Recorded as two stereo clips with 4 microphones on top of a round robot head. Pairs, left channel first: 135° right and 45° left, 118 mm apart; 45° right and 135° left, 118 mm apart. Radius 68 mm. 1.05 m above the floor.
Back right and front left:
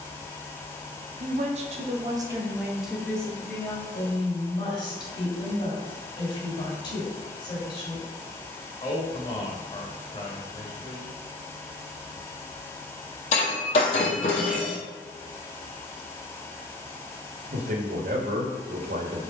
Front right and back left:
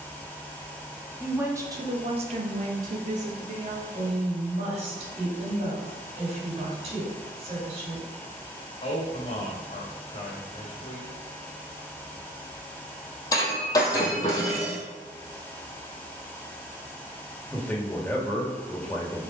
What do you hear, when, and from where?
1.2 s a woman speaking: 55° left, 1.5 m; by 3.8 s 155° left, 2 m
3.9 s a woman speaking: 175° left, 3 m
8.8 s a man speaking: 85° right, 1.9 m
13.3 s breaking glass: 105° right, 2 m
17.5 s a man speaking: 30° left, 2.0 m